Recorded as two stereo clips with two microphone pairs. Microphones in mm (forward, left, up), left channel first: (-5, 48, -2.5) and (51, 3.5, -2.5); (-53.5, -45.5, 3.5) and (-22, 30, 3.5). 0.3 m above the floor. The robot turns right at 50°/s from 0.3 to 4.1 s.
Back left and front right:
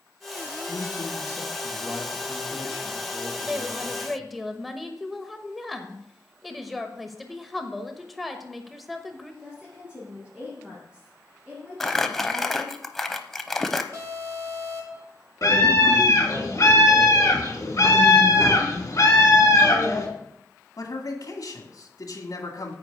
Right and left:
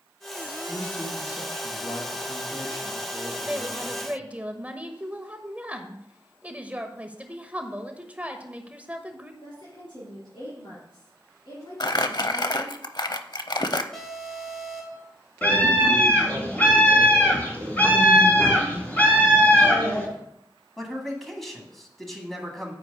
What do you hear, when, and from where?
0.7 s a man speaking: 165° left, 4 m; by 4.3 s 25° right, 4 m
3.4 s a woman speaking: 15° left, 0.9 m; by 9.3 s 50° left, 0.9 m
9.4 s a woman speaking: 110° right, 4.5 m
11.8 s crumpling: 135° right, 0.6 m
13.9 s an alarm: 35° right, 3 m
15.4 s a scream: straight behind, 3 m
20.8 s a man speaking: 160° left, 1.9 m